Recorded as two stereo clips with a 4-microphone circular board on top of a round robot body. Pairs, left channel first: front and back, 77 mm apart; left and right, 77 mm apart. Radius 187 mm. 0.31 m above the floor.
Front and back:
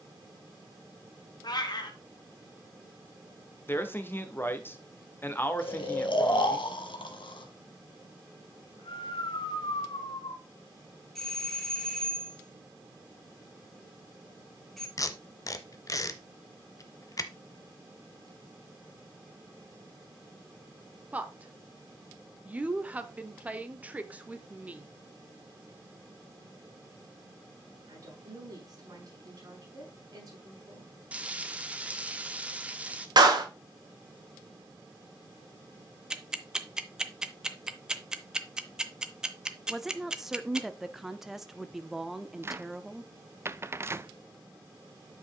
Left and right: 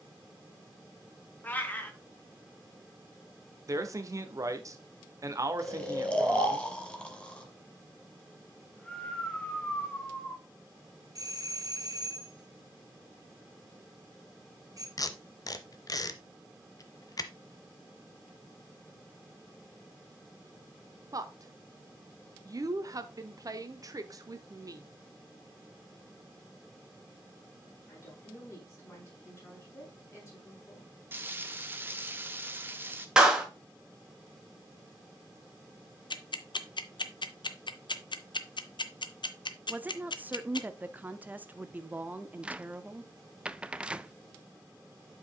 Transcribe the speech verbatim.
They're thinking it right, and our thinking it wrong. But you have been playing tricks with me. I don't in the least mind taking charge of it. Answer from the phone. Was it not certain that the contest would be long and terrible?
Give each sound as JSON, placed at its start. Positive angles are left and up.
{"t": 1.4, "sound": "a cat meowing", "azimuth_deg": 20, "distance_m": 1.4}
{"t": 3.7, "sound": "a man speaking", "azimuth_deg": -55, "distance_m": 1.3}
{"t": 5.6, "sound": "snoring", "azimuth_deg": 10, "distance_m": 1.1}
{"t": 11.2, "sound": "a doorbell", "azimuth_deg": -85, "distance_m": 1.8}
{"t": 15.0, "sound": "tape being pulled", "azimuth_deg": 45, "distance_m": 0.7}
{"t": 21.1, "sound": "a woman speaking", "azimuth_deg": -115, "distance_m": 1.2}
{"t": 27.9, "sound": "a woman speaking", "azimuth_deg": 145, "distance_m": 5.0}
{"t": 31.1, "sound": "frying", "azimuth_deg": -120, "distance_m": 1.4}
{"t": 33.2, "sound": "a clap", "azimuth_deg": -170, "distance_m": 1.9}
{"t": 36.1, "sound": "ticking", "azimuth_deg": 100, "distance_m": 0.8}
{"t": 39.7, "sound": "a woman speaking", "azimuth_deg": -100, "distance_m": 0.9}
{"t": 42.4, "sound": "a cupboard door", "azimuth_deg": -155, "distance_m": 0.7}